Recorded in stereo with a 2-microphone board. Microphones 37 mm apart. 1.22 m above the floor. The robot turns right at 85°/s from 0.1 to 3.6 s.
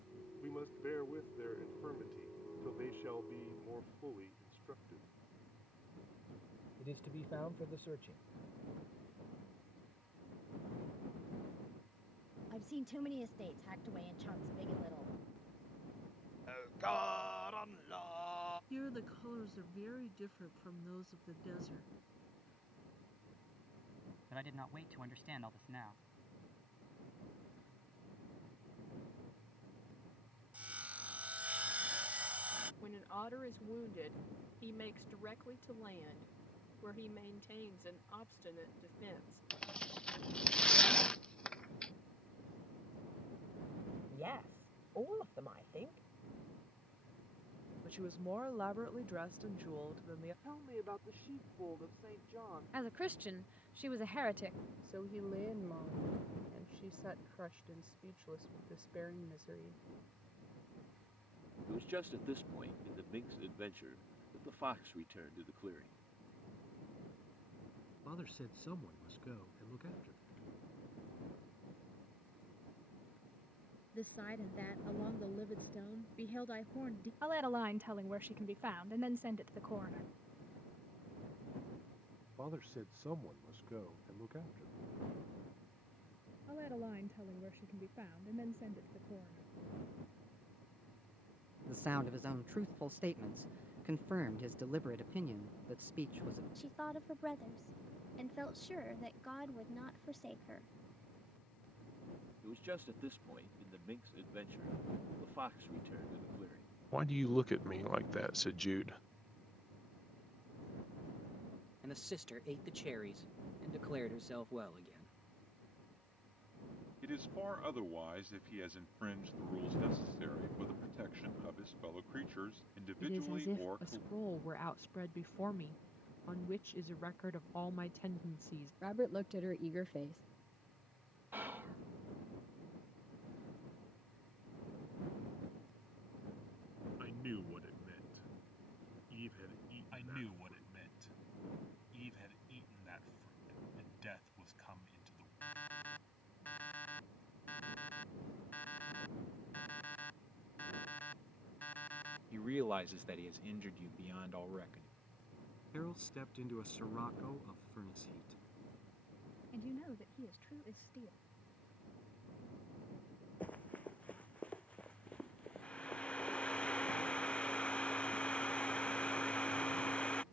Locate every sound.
0.4 s a man speaking: 35° left; by 5.1 s 50° right
6.8 s a man speaking: 55° left (ahead or behind)
12.5 s a woman speaking: 5° right (ahead or behind)
16.5 s singing: 25° left (ahead or behind)
18.7 s a woman speaking: 5° left (ahead or behind)
24.3 s a man speaking: 40° right (ahead or behind)
30.5 s sawing: 40° right (ahead or behind)
32.8 s a woman speaking: 75° left (ahead or behind)
39.5 s tearing paper: 25° left (ahead or behind)
44.1 s a woman speaking: 70° right (ahead or behind)
47.8 s a woman speaking: 40° right (ahead or behind)
50.4 s a woman speaking: 60° right (ahead or behind)
52.7 s a woman speaking: 45° right (ahead or behind)
54.8 s a woman speaking: 30° right (ahead or behind)
61.7 s a man speaking: 60° right (ahead or behind)
68.0 s a man speaking: 35° left (ahead or behind)
73.9 s a woman speaking: 45° left (ahead or behind)
77.2 s a woman speaking: 60° right (ahead or behind)
82.4 s a man speaking: 70° right (ahead or behind)
86.5 s a woman speaking: 90° right
91.7 s a man speaking: 55° right (ahead or behind)
96.5 s a woman speaking: 5° left (ahead or behind)
102.4 s a man speaking: 65° right (ahead or behind)
106.9 s a man speaking: 10° left (ahead or behind)
111.8 s a man speaking: 10° right (ahead or behind)
117.0 s a man speaking: 40° right (ahead or behind)
123.0 s a woman speaking: 85° left
128.8 s a woman speaking: 15° right (ahead or behind)
131.3 s whispering: 70° right (ahead or behind)
137.0 s a man speaking: 55° right (ahead or behind)
139.9 s a man speaking: 15° right (ahead or behind)
145.4 s an alarm clock: 45° left (ahead or behind)
152.3 s a man speaking: 45° right (ahead or behind)
155.7 s a man speaking: 35° left (ahead or behind)
159.5 s a woman speaking: 55° left (ahead or behind)
163.4 s running footsteps: 45° left (ahead or behind); by 166.6 s 25° left (ahead or behind)
165.6 s a hair dryer: 30° left (ahead or behind)